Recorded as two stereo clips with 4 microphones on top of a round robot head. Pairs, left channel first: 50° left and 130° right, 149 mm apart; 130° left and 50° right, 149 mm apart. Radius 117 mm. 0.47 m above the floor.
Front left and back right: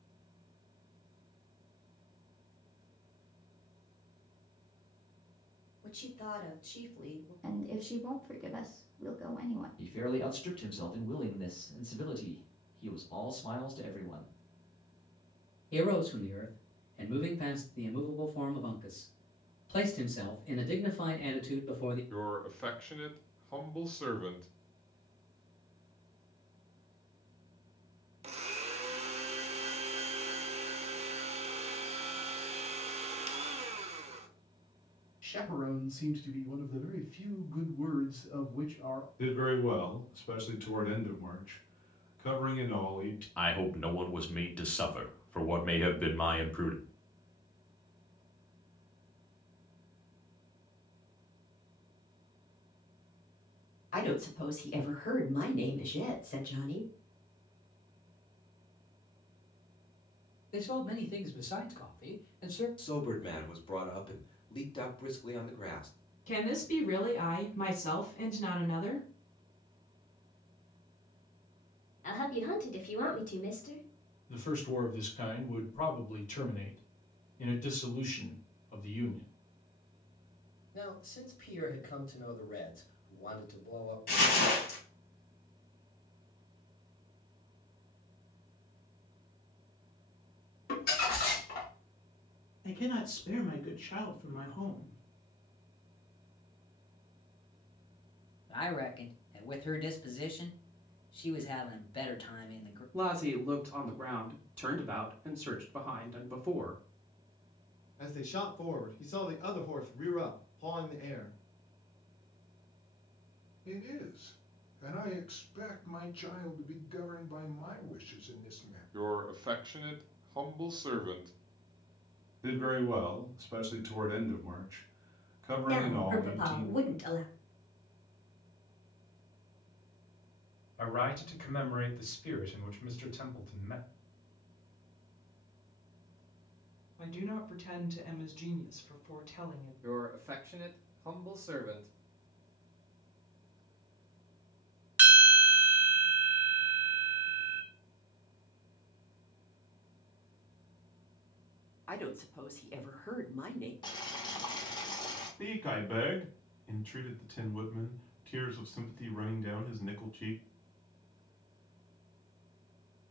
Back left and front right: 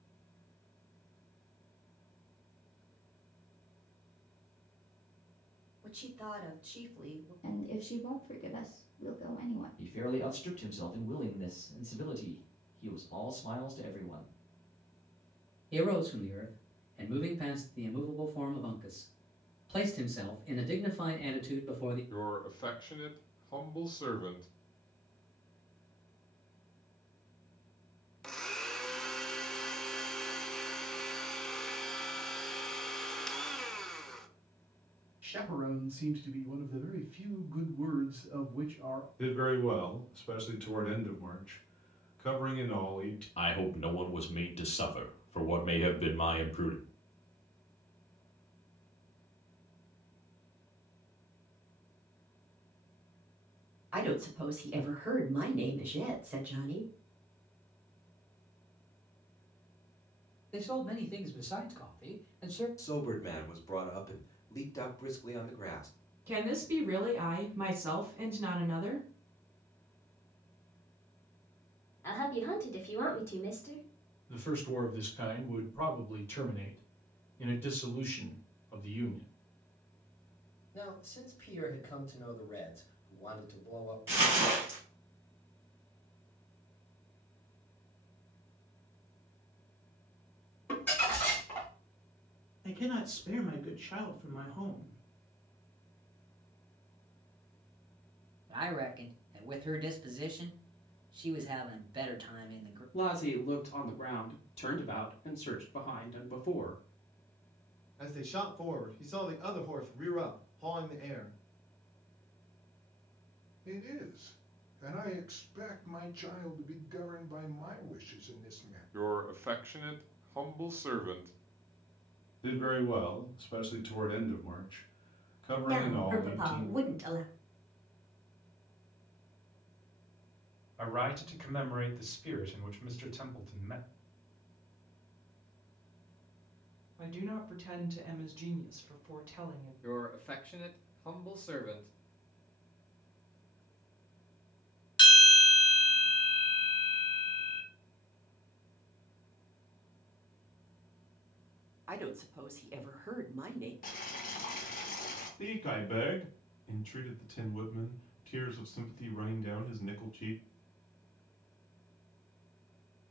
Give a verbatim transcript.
What she thought of chiefly. And if she won't forgive us, we'll go anyway. He fairly outstripped himself in willingness and civility. He was all smiles to everyone. He arose from the earth, and moving past the immovable form of Uncas, placed himself in a dignified attitude before the Your affectionate, humble servant. Chaperone seems to be one of the very few good words of which are... Did very well, especially toward end of March, covering in all... I hope no one was made to suffer for what may have been my imprudence. I don't suppose he ever heard my name as yet, said Johnny. They sold many things besides coffee, and Sir Sobered man was brought up and leaped out briskly on the grass. Can this be really I, myself, and not another? I'll help you hunt it if you want me to, mister. The first war of this kind would probably terminate in a dissolution of the Union. Now, since Peter had come to know the Reds, who wanted to blow up... I cannot spare my good child from my home. I reckon that with her disposition, she was having a better time in the... Gr Lassie looked on the ground, turned about, and searched behind and before. As they shot forward, he saw the other horse rear up, pawing the air. It is, and I expect my child to be governed by my wishes in this matter. Your affectionate, humble servant. Did very well, especially toward end of March, covering now, in all her papa eighteen... wouldn't allow... A rite to commemorate the spirit in which Mister Templeton met. I do not pretend to Emma's genius for foretelling it. Your affectionate, humble servant. I don't suppose he ever heard my name. Speak, I beg, entreated the Tin Woodman, tears of sympathy running down his nickel cheek.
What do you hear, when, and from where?
5.8 s a woman speaking: 30° left, 1.9 m
7.4 s a woman speaking: 145° left, 1.1 m
9.8 s a man speaking: 95° left, 1.7 m
15.7 s a man speaking: 35° left, 2.5 m
22.1 s a man speaking: 130° left, 1.2 m
28.2 s a blender: 145° right, 0.6 m
35.2 s a man speaking: 25° left, 2 m
39.2 s a man speaking: 45° left, 1.7 m
43.4 s a man speaking: 130° left, 1.2 m
53.9 s a woman speaking: 30° left, 2 m
60.5 s a man speaking: 50° left, 2.5 m
62.8 s a man speaking: 75° left, 1.5 m
66.3 s a woman speaking: 25° left, 2.5 m
72.0 s a woman speaking: 60° left, 1.9 m
74.3 s a man speaking: 55° left, 2.5 m
80.7 s a man speaking: 60° left, 2.5 m
84.1 s crumpling: 25° left, 2 m
90.7 s crumpling: 50° left, 2.5 m
92.6 s a man speaking: 45° left, 2.5 m
98.5 s a man speaking: 5° left, 1.2 m
102.9 s a woman speaking: 155° left, 1.1 m
108.0 s a man speaking: 40° left, 2 m
113.7 s a man speaking: 10° left, 1.8 m
118.9 s a man speaking: 110° right, 0.8 m
122.4 s a man speaking: 170° left, 1.6 m
125.7 s a woman speaking: 20° left, 1.7 m
130.8 s a man speaking: 35° left, 2.5 m
137.0 s a woman speaking: 25° left, 3 m
139.8 s a man speaking: 165° right, 0.9 m
145.0 s a bell: 160° left, 1.3 m
151.9 s a woman speaking: straight ahead, 1.0 m
153.8 s boiling: 110° left, 0.9 m
155.4 s a man speaking: 130° left, 1.7 m